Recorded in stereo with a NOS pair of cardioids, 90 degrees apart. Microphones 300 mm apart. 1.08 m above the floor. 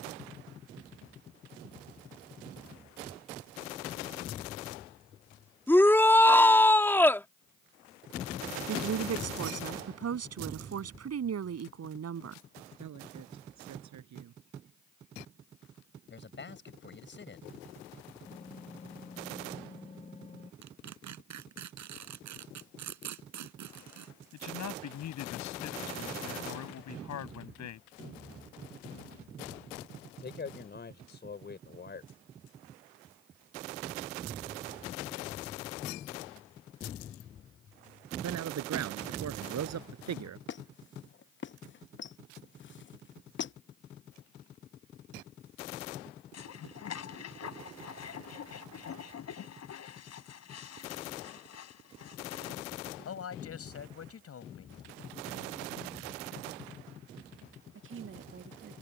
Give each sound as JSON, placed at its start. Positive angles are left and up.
{"t": 5.7, "sound": "a shout", "azimuth_deg": 5}
{"t": 8.7, "sound": "a woman speaking", "azimuth_deg": -55}
{"t": 12.7, "sound": "a woman speaking", "azimuth_deg": -70}
{"t": 16.1, "sound": "a man speaking", "azimuth_deg": 40}
{"t": 18.3, "sound": "typing on a keyboard", "azimuth_deg": 25}
{"t": 20.6, "sound": "tearing paper", "azimuth_deg": -65}
{"t": 24.3, "sound": "a man speaking", "azimuth_deg": 65}
{"t": 30.2, "sound": "a man speaking", "azimuth_deg": 35}
{"t": 38.2, "sound": "a man speaking", "azimuth_deg": -60}
{"t": 40.5, "sound": "a squeak", "azimuth_deg": 40}
{"t": 46.3, "sound": "dishes clattering", "azimuth_deg": 60}
{"t": 53.0, "sound": "a man speaking", "azimuth_deg": 50}
{"t": 57.8, "sound": "a woman speaking", "azimuth_deg": -40}